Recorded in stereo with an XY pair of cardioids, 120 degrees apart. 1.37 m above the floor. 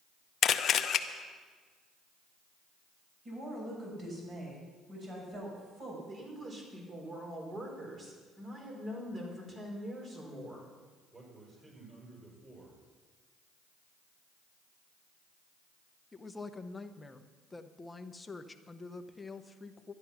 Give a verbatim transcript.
He wore a look of dismay, which I felt fully. The English people were all workers, and I had known them for ten years or more. What was hidden under the floor? It was like a nightmare, that blind search under the pale three-quarter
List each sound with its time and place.
0.4 s a camera shutter: 50° left, 0.7 m
3.2 s a woman speaking: 40° right, 6.5 m
6.1 s a woman speaking: 30° right, 4.5 m
11.1 s a man speaking: 20° right, 5.5 m
16.1 s a woman speaking: 15° left, 0.9 m